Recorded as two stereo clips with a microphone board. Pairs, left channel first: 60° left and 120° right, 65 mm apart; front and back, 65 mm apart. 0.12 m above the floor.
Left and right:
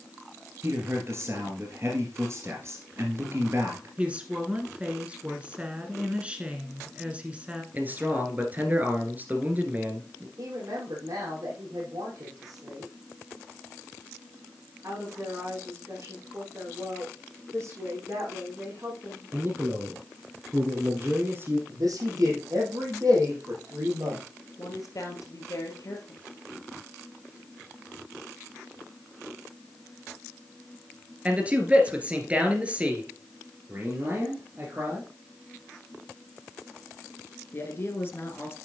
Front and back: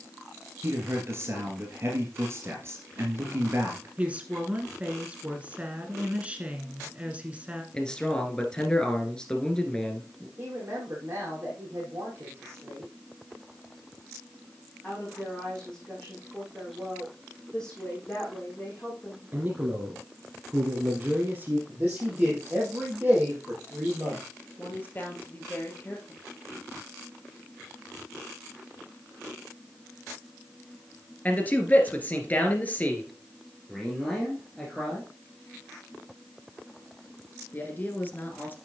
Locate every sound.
0.6 s a man speaking: 145° right, 2.5 m
4.0 s a woman speaking: 155° right, 1.3 m
7.7 s a man speaking: 75° right, 1.5 m
10.4 s a woman speaking: 125° right, 5 m
14.8 s a woman speaking: 80° right, 6 m
19.3 s a man speaking: 140° right, 1.4 m
21.7 s a man speaking: 115° right, 5 m
24.6 s a woman speaking: 55° left, 2 m
31.2 s a man speaking: 60° right, 2 m
33.7 s a man speaking: 80° right, 2 m
37.5 s a man speaking: 40° left, 1.8 m